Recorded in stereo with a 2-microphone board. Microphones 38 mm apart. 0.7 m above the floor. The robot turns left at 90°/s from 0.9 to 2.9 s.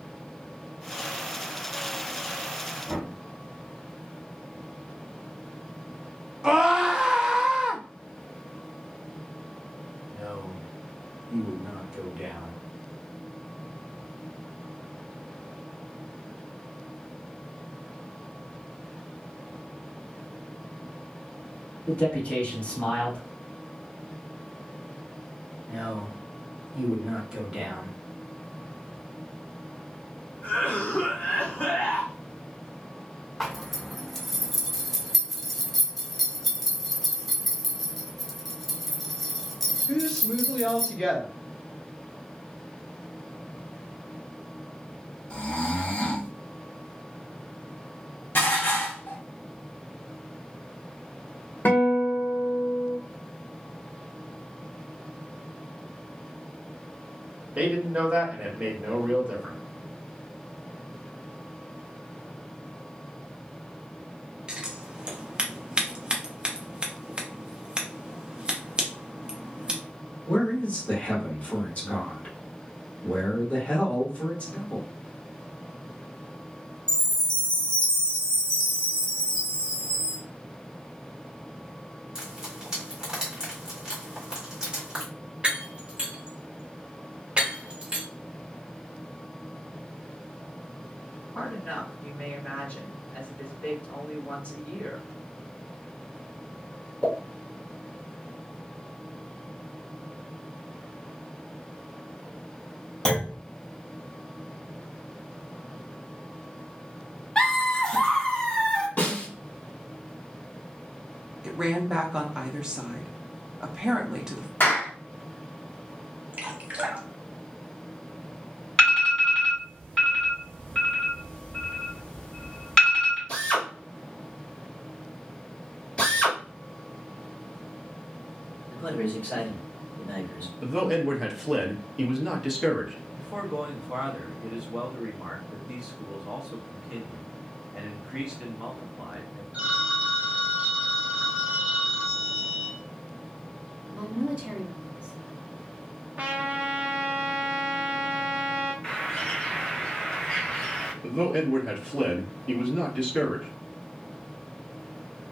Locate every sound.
2.9 s knocking: 30° right (ahead or behind), 0.8 m
6.4 s a scream: 15° right (ahead or behind), 0.6 m
10.1 s a man speaking: 20° right (ahead or behind), 0.9 m
21.9 s a man speaking: 30° left (ahead or behind), 1.8 m
25.7 s a man speaking: 20° right (ahead or behind), 1.3 m
30.4 s a cough: 50° left (ahead or behind), 1.4 m
33.4 s a zipper: 5° left (ahead or behind), 0.5 m
39.9 s a woman speaking: 15° left (ahead or behind), 0.7 m
45.3 s snoring: 30° left (ahead or behind), 0.7 m
48.4 s dishes clattering: 55° left (ahead or behind), 0.8 m
51.6 s a guitar: 65° left (ahead or behind), 0.7 m
57.5 s a man speaking: 35° right (ahead or behind), 1.0 m
64.5 s scissors: 25° right (ahead or behind), 0.5 m
70.3 s a man speaking: 40° left (ahead or behind), 1.4 m
76.9 s a chime: 20° left (ahead or behind), 1.2 m
82.2 s frying: 20° right (ahead or behind), 1.3 m
85.4 s breaking glass: 30° right (ahead or behind), 1.0 m
91.3 s a woman speaking: 45° left (ahead or behind), 1.4 m
97.0 s a pop: 25° left (ahead or behind), 1.7 m
103.0 s a clunk: 15° left (ahead or behind), 0.6 m
107.3 s laughter: 20° left (ahead or behind), 0.6 m
109.0 s a snare drum: 45° left (ahead or behind), 1.5 m
111.4 s a woman speaking: 15° right (ahead or behind), 0.6 m
114.6 s a clap: 65° left (ahead or behind), 1.1 m
116.3 s dripping: 40° right (ahead or behind), 0.9 m
118.8 s an alarm: 20° left (ahead or behind), 1.8 m
123.3 s a drill: 25° left (ahead or behind), 1.7 m
128.7 s a man speaking: 55° left (ahead or behind), 1.4 m
130.6 s a man speaking: 5° right (ahead or behind), 0.7 m
133.2 s a man speaking: 15° right (ahead or behind), 0.7 m
139.5 s a phone ringing: 40° right (ahead or behind), 1.1 m
143.9 s a woman speaking: 25° right (ahead or behind), 0.7 m
146.2 s a trumpet: 45° right (ahead or behind), 0.5 m
148.8 s a bird: 20° left (ahead or behind), 0.9 m
151.0 s a man speaking: 30° left (ahead or behind), 1.1 m